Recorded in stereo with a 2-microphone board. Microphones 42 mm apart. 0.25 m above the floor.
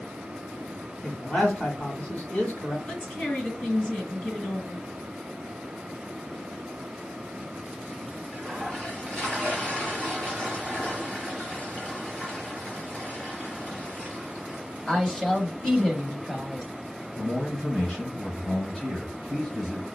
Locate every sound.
1.0 s a man speaking: 35° left (ahead or behind), 1.9 m
2.9 s a woman speaking: 25° left (ahead or behind), 2 m
8.3 s a toilet flushing: 30° left (ahead or behind), 1.3 m
14.9 s a woman speaking: 15° left (ahead or behind), 1.0 m
17.2 s a man speaking: 20° left (ahead or behind), 1.6 m